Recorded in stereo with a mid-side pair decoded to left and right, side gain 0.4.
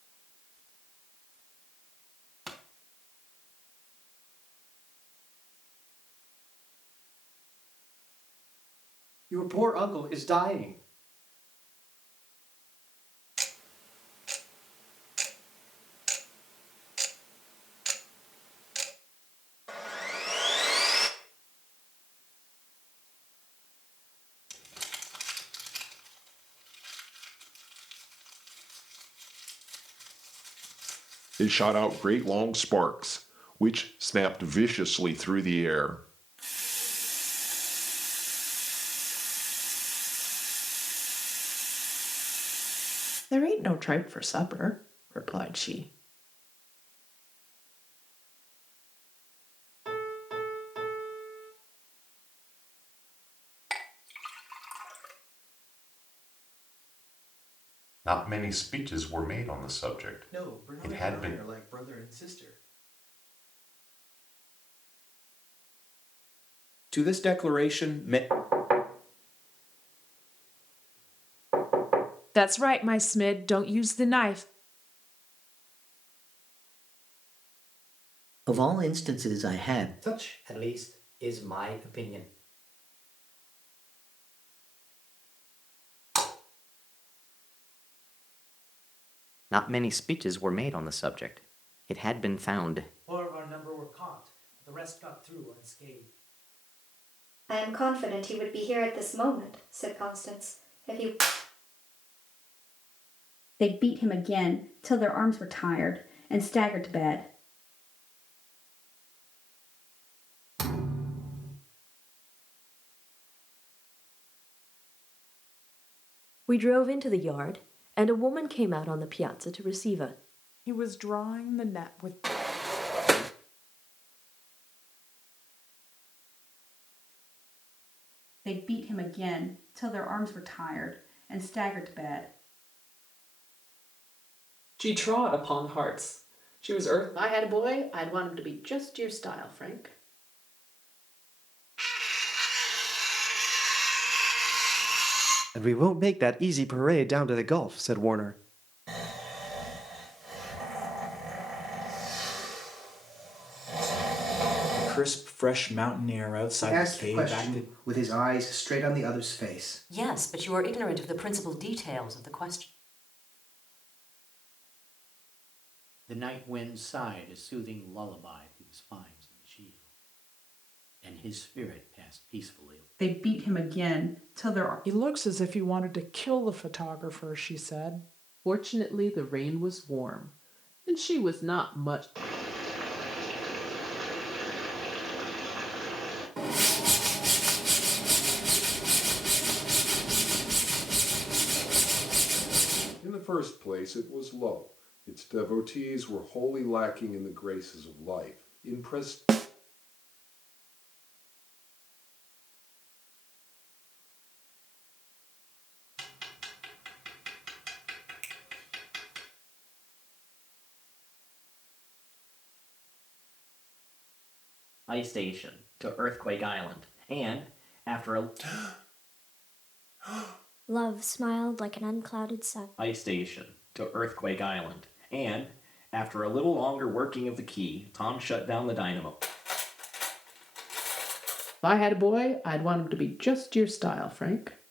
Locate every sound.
2.5 s a pop: 30° right, 3 m
9.3 s a man speaking: 50° right, 1.6 m
13.4 s ticking: 40° right, 0.7 m
19.7 s sawing: 10° right, 1.2 m
24.5 s crumpling: 35° right, 3 m
31.4 s a man speaking: 30° right, 0.7 m
36.4 s a running tap: 30° right, 1.2 m
43.3 s a woman speaking: 15° left, 1.0 m
49.9 s a piano: 55° right, 3 m
53.7 s a clink: straight ahead, 1.8 m
58.0 s a man speaking: 5° right, 2.5 m
60.3 s a man speaking: 70° right, 4.5 m
66.9 s a man speaking: 25° left, 1.2 m
68.3 s knocking: 60° right, 3 m
72.3 s a woman speaking: 10° left, 0.6 m
78.5 s a man speaking: 45° right, 1.0 m
80.0 s a man speaking: 50° right, 3 m
86.2 s a splash: 55° right, 3.5 m
89.5 s a man speaking: straight ahead, 0.6 m
93.1 s a man speaking: 70° right, 4 m
97.5 s a woman speaking: 45° right, 2.5 m
101.2 s a clap: 65° right, 1.3 m
103.6 s a woman speaking: 35° left, 0.8 m
110.6 s a thud: 65° right, 1.4 m
116.5 s a woman speaking: 5° right, 0.8 m
120.7 s a woman speaking: 60° left, 0.6 m
122.2 s a sliding door: 15° right, 0.6 m
128.4 s a woman speaking: 25° right, 2.5 m
134.8 s a woman speaking: 25° right, 1.9 m
137.2 s a woman speaking: 50° right, 2.5 m
141.8 s cutlery clinking: 35° right, 1.4 m
145.6 s a man speaking: 20° right, 0.5 m
148.9 s snoring: 65° right, 3.5 m
154.8 s a man speaking: 35° left, 1.3 m
156.6 s a man speaking: 50° right, 1.9 m
159.9 s a woman speaking: 10° left, 2.5 m
166.1 s a man speaking: 45° right, 1.4 m
173.0 s a woman speaking: 45° right, 3 m
174.8 s a woman speaking: 40° right, 0.8 m
178.4 s a woman speaking: 15° right, 0.6 m
182.2 s boiling: 65° right, 3.5 m
186.4 s a whoosh: 35° right, 2 m
193.0 s a man speaking: 70° left, 1.0 m
199.3 s a snare drum: 45° right, 0.5 m
206.0 s ticking: 60° right, 4 m
208.2 s a finger snap: 65° right, 1.2 m
214.9 s a man speaking: 15° right, 1.1 m
218.4 s a gasp: 35° right, 2 m
220.7 s a woman speaking: straight ahead, 0.7 m
222.8 s a man speaking: 20° left, 1.3 m
229.2 s cutlery clinking: 45° left, 1.1 m
231.6 s a woman speaking: 10° left, 0.7 m